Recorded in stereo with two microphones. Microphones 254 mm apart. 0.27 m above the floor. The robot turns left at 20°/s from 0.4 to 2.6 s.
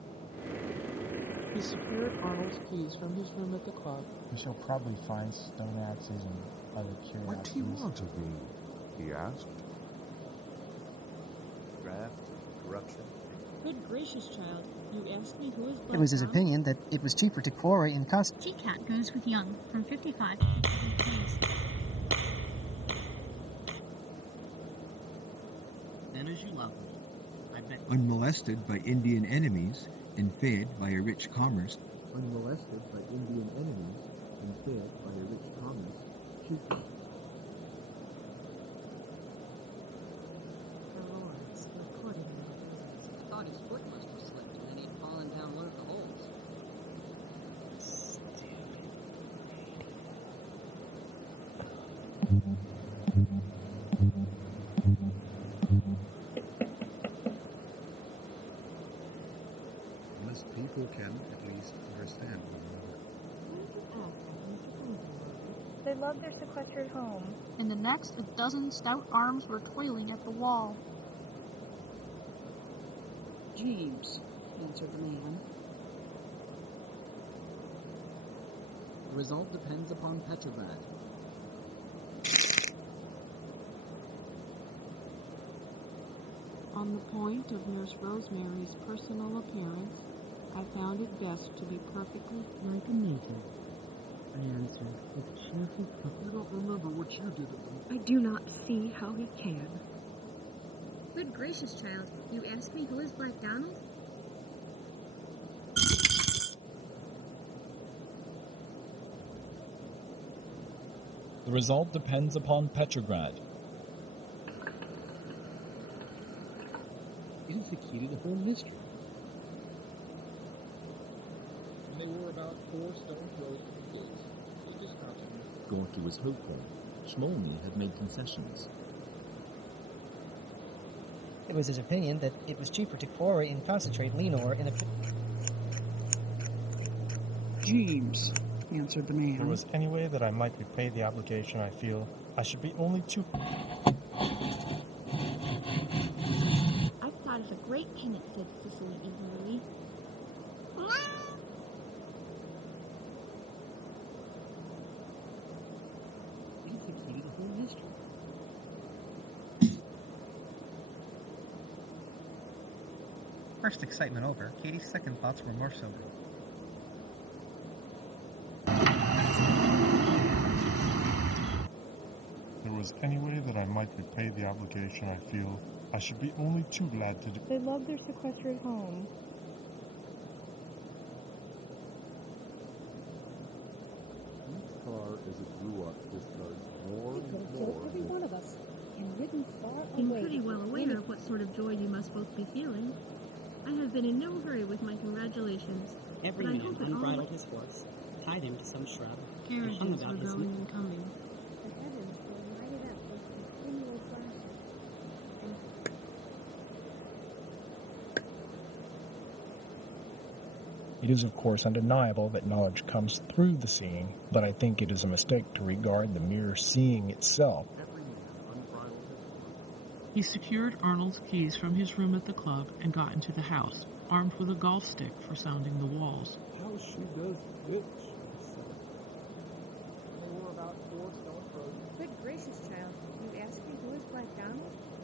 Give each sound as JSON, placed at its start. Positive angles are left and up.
{"t": 1.5, "sound": "a woman speaking", "side_deg": 0}
{"t": 4.3, "sound": "a man speaking", "side_deg": 20}
{"t": 7.3, "sound": "a man speaking", "side_deg": 0}
{"t": 11.8, "sound": "a man speaking", "side_deg": 0}
{"t": 13.6, "sound": "a woman speaking", "side_deg": -50}
{"t": 15.9, "sound": "a man speaking", "side_deg": 15}
{"t": 18.4, "sound": "a woman speaking", "side_deg": -55}
{"t": 20.4, "sound": "a clap", "side_deg": -55}
{"t": 26.1, "sound": "a man speaking", "side_deg": -55}
{"t": 27.9, "sound": "a man speaking", "side_deg": 45}
{"t": 32.1, "sound": "a man speaking", "side_deg": -70}
{"t": 36.7, "sound": "a door slam", "side_deg": -75}
{"t": 40.9, "sound": "a woman speaking", "side_deg": -85}
{"t": 43.2, "sound": "a man speaking", "side_deg": -80}
{"t": 47.8, "sound": "whispering", "side_deg": 25}
{"t": 52.2, "sound": "an alarm", "side_deg": 30}
{"t": 56.4, "sound": "knocking", "side_deg": 10}
{"t": 60.1, "sound": "a man speaking", "side_deg": -75}
{"t": 63.5, "sound": "a woman speaking", "side_deg": -65}
{"t": 65.8, "sound": "a woman speaking", "side_deg": 5}
{"t": 67.6, "sound": "a woman speaking", "side_deg": 15}
{"t": 73.6, "sound": "a woman speaking", "side_deg": -70}
{"t": 79.1, "sound": "a man speaking", "side_deg": -80}
{"t": 82.2, "sound": "crumpling", "side_deg": 30}
{"t": 86.7, "sound": "a woman speaking", "side_deg": 20}
{"t": 92.6, "sound": "a woman speaking", "side_deg": -60}
{"t": 96.2, "sound": "a woman speaking", "side_deg": -20}
{"t": 97.9, "sound": "a woman speaking", "side_deg": 5}
{"t": 101.2, "sound": "a woman speaking", "side_deg": 45}
{"t": 105.8, "sound": "a dropped coin", "side_deg": -60}
{"t": 111.5, "sound": "a man speaking", "side_deg": -25}
{"t": 114.5, "sound": "a running tap", "side_deg": -75}
{"t": 117.5, "sound": "a man speaking", "side_deg": -25}
{"t": 121.9, "sound": "a man speaking", "side_deg": -20}
{"t": 125.7, "sound": "a man speaking", "side_deg": -65}
{"t": 131.5, "sound": "a man speaking", "side_deg": -25}
{"t": 133.8, "sound": "scissors", "side_deg": -80}
{"t": 137.6, "sound": "a woman speaking", "side_deg": -40}
{"t": 139.4, "sound": "a man speaking", "side_deg": -25}
{"t": 143.3, "sound": "cutlery clinking", "side_deg": 20}
{"t": 147.0, "sound": "a woman speaking", "side_deg": -55}
{"t": 150.8, "sound": "a cat meowing", "side_deg": -60}
{"t": 156.7, "sound": "a man speaking", "side_deg": -80}
{"t": 159.6, "sound": "a snare drum", "side_deg": -50}
{"t": 163.6, "sound": "a man speaking", "side_deg": -50}
{"t": 168.7, "sound": "a sliding door", "side_deg": -65}
{"t": 172.6, "sound": "a man speaking", "side_deg": 30}
{"t": 177.5, "sound": "a woman speaking", "side_deg": 10}
{"t": 184.5, "sound": "a man speaking", "side_deg": -15}
{"t": 187.1, "sound": "a woman speaking", "side_deg": 35}
{"t": 190.0, "sound": "a woman speaking", "side_deg": 70}
{"t": 196.2, "sound": "a man speaking", "side_deg": 60}
{"t": 199.4, "sound": "a woman speaking", "side_deg": 55}
{"t": 201.6, "sound": "a woman speaking", "side_deg": -35}
{"t": 205.8, "sound": "chopping", "side_deg": 35}
{"t": 211.0, "sound": "a man speaking", "side_deg": 25}
{"t": 217.8, "sound": "a man speaking", "side_deg": -85}
{"t": 220.2, "sound": "a woman speaking", "side_deg": -55}
{"t": 226.5, "sound": "a woman speaking", "side_deg": 25}
{"t": 230.1, "sound": "a man speaking", "side_deg": -20}
{"t": 232.0, "sound": "a woman speaking", "side_deg": -35}